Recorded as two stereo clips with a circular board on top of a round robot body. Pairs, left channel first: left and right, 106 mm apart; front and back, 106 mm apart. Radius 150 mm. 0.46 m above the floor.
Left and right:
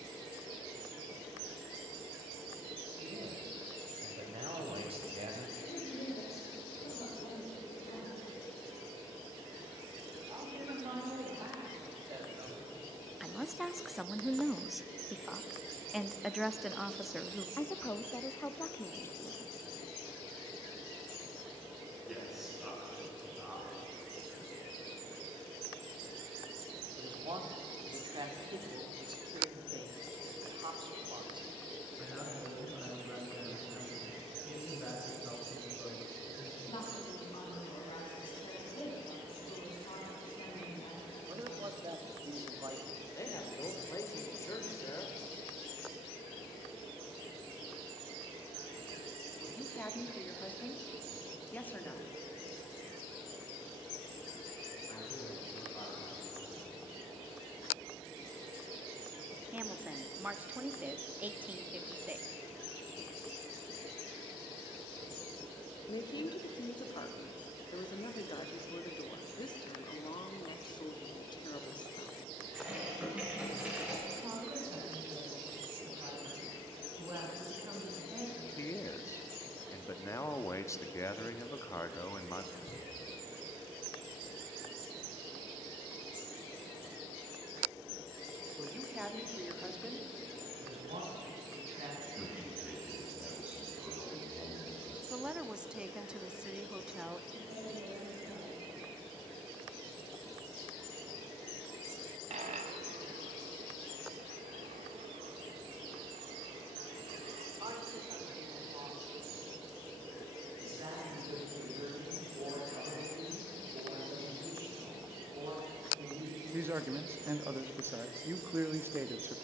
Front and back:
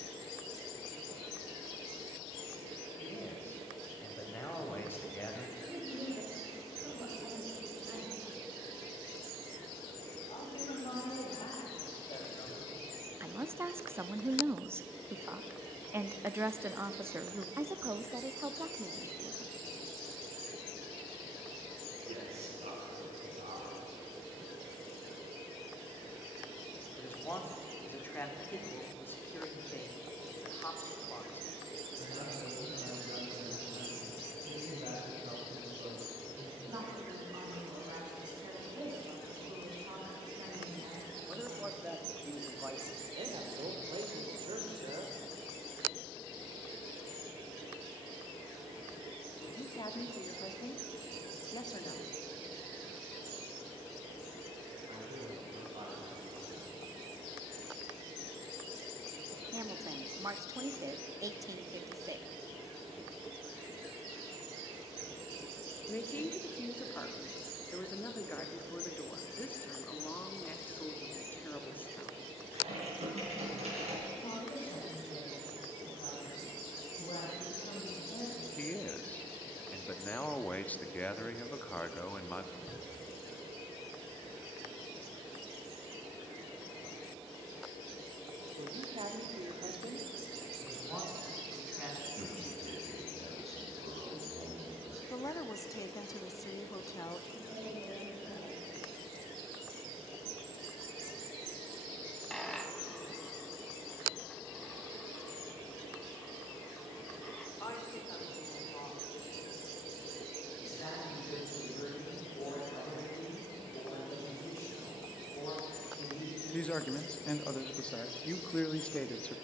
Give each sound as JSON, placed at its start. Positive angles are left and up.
{"t": 3.0, "sound": "a man speaking", "azimuth_deg": -70, "distance_m": 3.0}
{"t": 5.6, "sound": "a woman speaking", "azimuth_deg": 110, "distance_m": 7.5}
{"t": 10.3, "sound": "a man speaking", "azimuth_deg": -45, "distance_m": 4.0}
{"t": 13.2, "sound": "a woman speaking", "azimuth_deg": -175, "distance_m": 0.7}
{"t": 17.6, "sound": "a woman speaking", "azimuth_deg": 140, "distance_m": 0.8}
{"t": 22.0, "sound": "a man speaking", "azimuth_deg": -175, "distance_m": 5.5}
{"t": 27.0, "sound": "a man speaking", "azimuth_deg": -65, "distance_m": 2.0}
{"t": 32.0, "sound": "a man speaking", "azimuth_deg": -170, "distance_m": 7.0}
{"t": 36.7, "sound": "a woman speaking", "azimuth_deg": 135, "distance_m": 5.5}
{"t": 41.3, "sound": "a man speaking", "azimuth_deg": -105, "distance_m": 1.5}
{"t": 43.1, "sound": "a man speaking", "azimuth_deg": 150, "distance_m": 2.0}
{"t": 49.4, "sound": "a woman speaking", "azimuth_deg": 25, "distance_m": 1.5}
{"t": 54.9, "sound": "a man speaking", "azimuth_deg": 145, "distance_m": 8.0}
{"t": 59.5, "sound": "a woman speaking", "azimuth_deg": -150, "distance_m": 1.0}
{"t": 65.9, "sound": "a woman speaking", "azimuth_deg": 65, "distance_m": 1.2}
{"t": 72.5, "sound": "typing on a keyboard", "azimuth_deg": -170, "distance_m": 6.5}
{"t": 74.2, "sound": "a woman speaking", "azimuth_deg": -30, "distance_m": 4.0}
{"t": 78.6, "sound": "a man speaking", "azimuth_deg": 60, "distance_m": 0.9}
{"t": 82.7, "sound": "a shout", "azimuth_deg": 105, "distance_m": 3.0}
{"t": 88.6, "sound": "a woman speaking", "azimuth_deg": -170, "distance_m": 1.6}
{"t": 90.6, "sound": "a man speaking", "azimuth_deg": -95, "distance_m": 4.5}
{"t": 92.2, "sound": "a man speaking", "azimuth_deg": -165, "distance_m": 5.5}
{"t": 95.1, "sound": "a woman speaking", "azimuth_deg": -15, "distance_m": 0.9}
{"t": 97.3, "sound": "a woman speaking", "azimuth_deg": -70, "distance_m": 5.0}
{"t": 102.3, "sound": "a dropped coin", "azimuth_deg": -85, "distance_m": 0.7}
{"t": 107.6, "sound": "a woman speaking", "azimuth_deg": -60, "distance_m": 2.0}
{"t": 110.6, "sound": "a woman speaking", "azimuth_deg": -55, "distance_m": 8.5}
{"t": 116.5, "sound": "a man speaking", "azimuth_deg": -65, "distance_m": 0.8}